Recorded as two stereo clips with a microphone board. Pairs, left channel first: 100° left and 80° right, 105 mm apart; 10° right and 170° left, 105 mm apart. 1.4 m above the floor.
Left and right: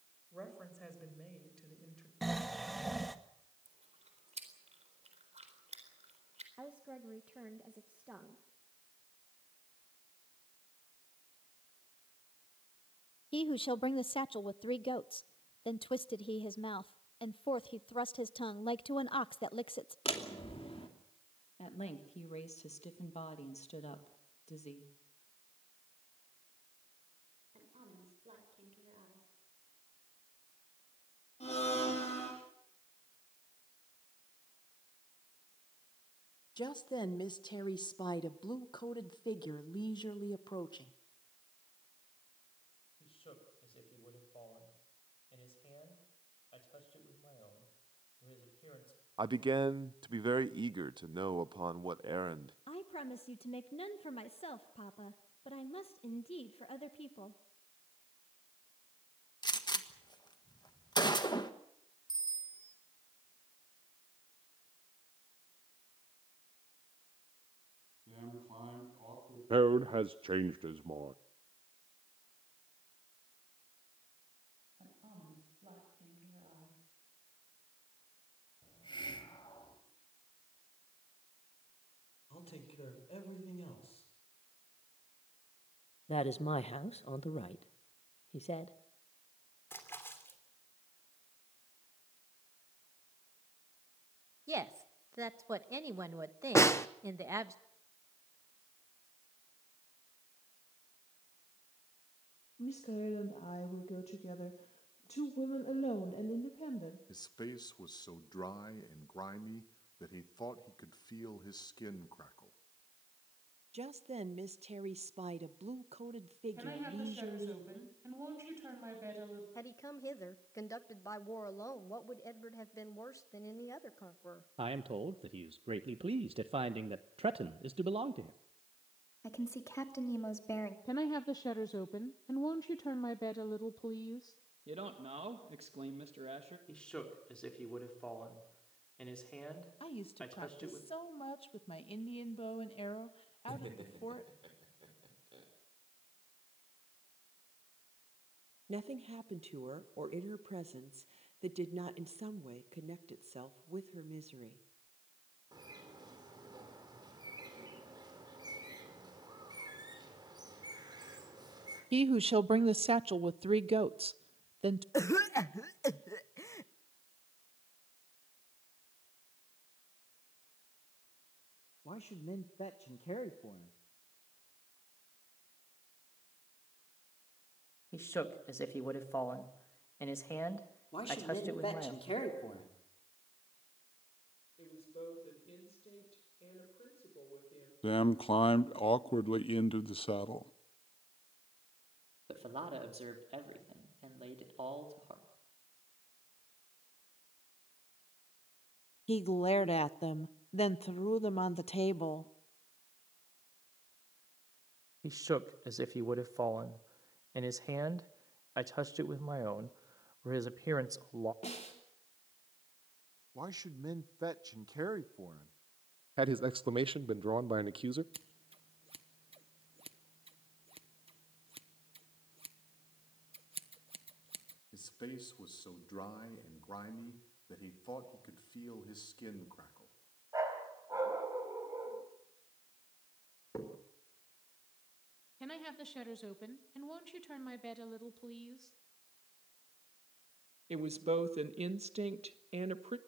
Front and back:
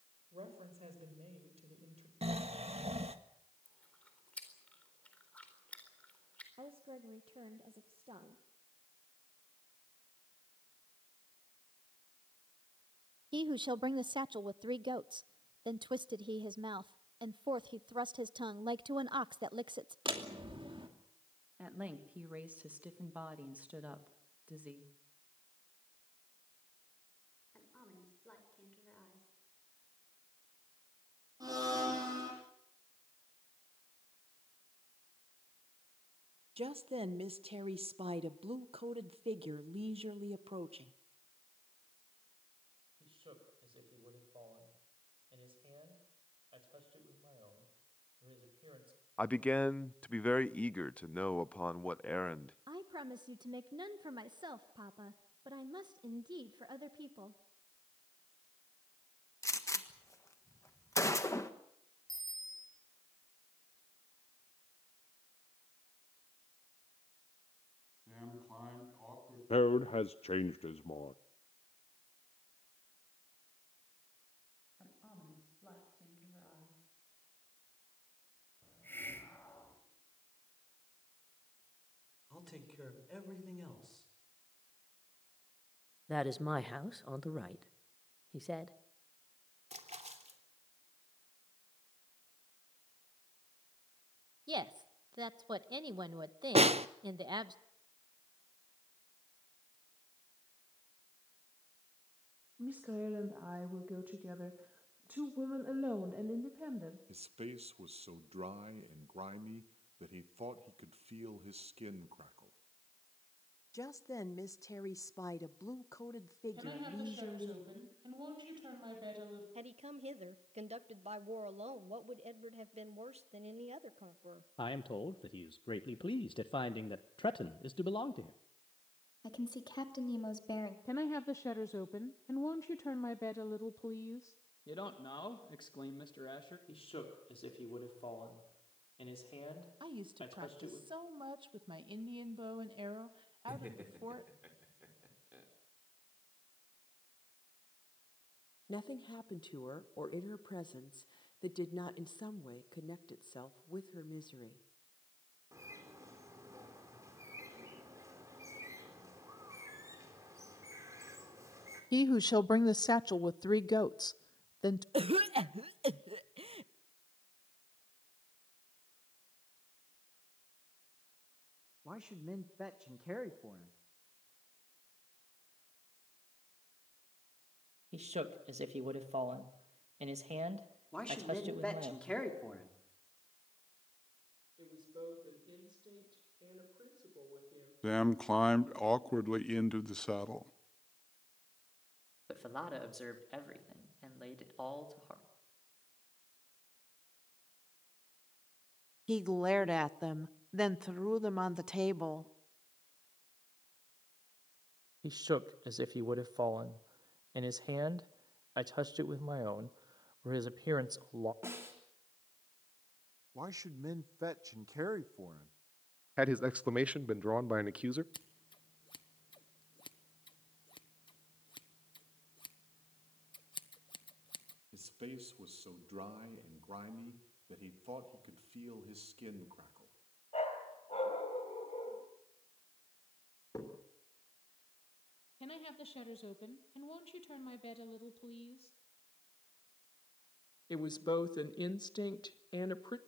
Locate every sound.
0.3 s a woman speaking: 175° right, 5.5 m
2.2 s snoring: 170° right, 1.5 m
3.6 s chewing: 90° right, 4 m
6.6 s a woman speaking: 155° right, 1.7 m
13.3 s a woman speaking: 130° left, 0.5 m
20.1 s a door slam: 130° left, 2.5 m
21.6 s a woman speaking: 95° left, 2 m
27.5 s a woman speaking: 90° right, 7 m
31.4 s a blender: 115° left, 9 m
36.6 s a woman speaking: 145° left, 1.4 m
43.0 s a man speaking: 135° left, 6 m
49.2 s a man speaking: 90° right, 0.6 m
52.7 s a woman speaking: 125° left, 1.0 m
59.4 s a gunshot: 50° left, 1.5 m
62.1 s a bicycle bell: 135° right, 9.5 m
68.1 s a man speaking: 105° right, 9 m
69.5 s a man speaking: 40° right, 0.5 m
74.8 s a woman speaking: 90° right, 7.5 m
78.6 s a hiss: 60° left, 3 m
82.3 s a man speaking: 75° left, 6.5 m
86.1 s a woman speaking: 80° left, 0.9 m
89.7 s a splash: 170° left, 3 m
94.5 s a woman speaking: 140° right, 1.1 m
96.5 s a snare drum: 160° left, 0.9 m
102.6 s a woman speaking: 95° left, 2.0 m
107.1 s a man speaking: 150° left, 1.3 m
113.7 s a woman speaking: 70° right, 0.8 m
116.5 s a woman speaking: 145° right, 7 m
119.5 s a woman speaking: 160° left, 1.3 m
124.6 s a man speaking: 50° right, 0.8 m
129.2 s a woman speaking: 35° left, 2.5 m
130.8 s a woman speaking: 45° left, 0.8 m
134.7 s a man speaking: 60° right, 1.8 m
136.7 s a man speaking: 20° left, 4 m
139.8 s a woman speaking: 130° left, 1.5 m
143.5 s laughter: 115° right, 5.5 m
148.7 s a woman speaking: 60° right, 1.3 m
155.5 s a bird: 130° right, 4.5 m
161.9 s a woman speaking: 65° right, 0.6 m
164.9 s a cough: 155° left, 0.6 m
171.8 s a man speaking: 85° left, 1.2 m
177.9 s a man speaking: 165° left, 2 m
180.9 s a man speaking: 70° left, 4 m
184.6 s a woman speaking: 125° left, 5.5 m
187.8 s a man speaking: 70° left, 0.7 m
192.3 s a man speaking: 100° right, 3.5 m
199.1 s a woman speaking: 85° left, 0.7 m
205.0 s a man speaking: 135° right, 0.8 m
211.4 s a snare drum: 100° left, 3.5 m
213.3 s a man speaking: 130° right, 0.6 m
216.2 s a man speaking: 110° right, 0.5 m
218.1 s scissors: 55° right, 1.1 m
224.7 s a man speaking: 145° left, 2.5 m
230.3 s a dog barking: 20° right, 3.5 m
233.5 s a crack: 40° left, 4 m
235.4 s a woman speaking: 15° left, 2 m
240.7 s a woman speaking: 60° right, 1.3 m